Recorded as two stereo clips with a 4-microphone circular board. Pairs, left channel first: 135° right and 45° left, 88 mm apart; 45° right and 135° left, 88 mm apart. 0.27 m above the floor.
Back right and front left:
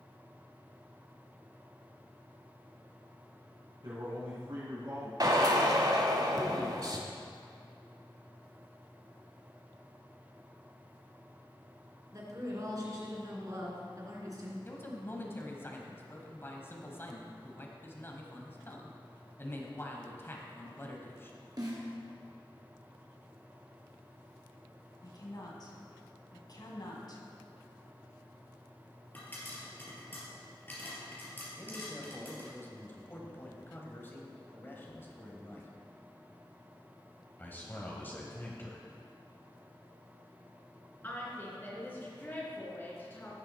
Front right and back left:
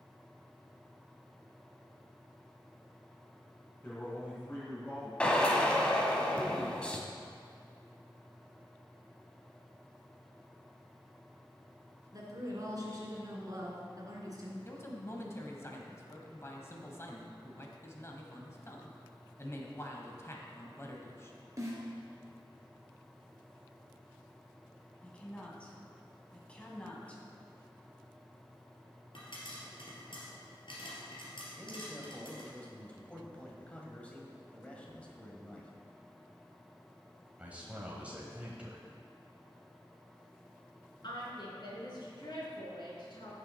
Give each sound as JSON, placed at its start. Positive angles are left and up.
{"t": 3.8, "sound": "a man speaking", "azimuth_deg": 15, "distance_m": 3.0}
{"t": 5.2, "sound": "a drill", "azimuth_deg": 30, "distance_m": 1.2}
{"t": 12.1, "sound": "a woman speaking", "azimuth_deg": 90, "distance_m": 2.5}
{"t": 14.7, "sound": "a man speaking", "azimuth_deg": -85, "distance_m": 1.2}
{"t": 21.6, "sound": "a snare drum", "azimuth_deg": 85, "distance_m": 2.5}
{"t": 25.0, "sound": "a woman speaking", "azimuth_deg": -120, "distance_m": 2.0}
{"t": 29.1, "sound": "a pop", "azimuth_deg": -70, "distance_m": 2.5}
{"t": 31.6, "sound": "a man speaking", "azimuth_deg": -105, "distance_m": 1.7}
{"t": 37.4, "sound": "a man speaking", "azimuth_deg": -170, "distance_m": 1.5}
{"t": 41.0, "sound": "a woman speaking", "azimuth_deg": -70, "distance_m": 3.5}